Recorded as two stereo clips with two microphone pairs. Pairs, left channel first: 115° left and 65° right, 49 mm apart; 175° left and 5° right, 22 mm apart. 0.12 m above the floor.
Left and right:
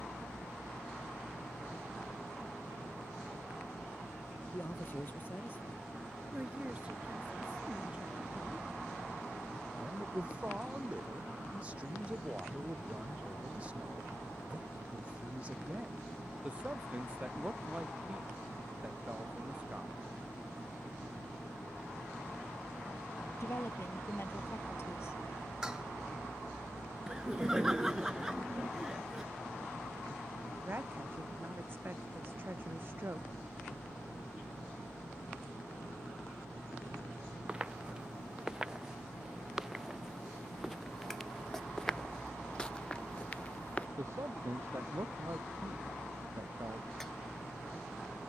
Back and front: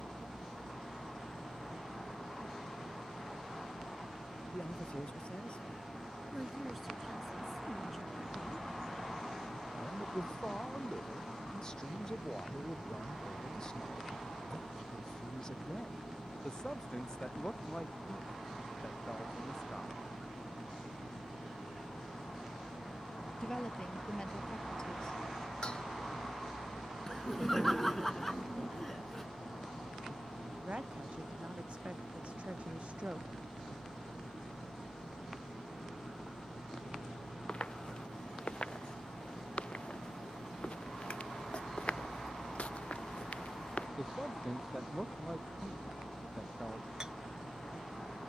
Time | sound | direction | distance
4.5 | a man speaking | 155° left | ?
6.3 | a woman speaking | 90° right | ?
9.8 | a man speaking | 130° right | ?
16.4 | a man speaking | 130° right | ?
23.4 | a woman speaking | 120° left | ?
25.6 | dishes clattering | 145° right | ?
27.1 | laughter | 125° right | ?
30.6 | a woman speaking | 20° right | ?
37.5 | footsteps | 140° right | ?
44.0 | a man speaking | 90° right | ?
47.0 | a rattle | 35° left | ?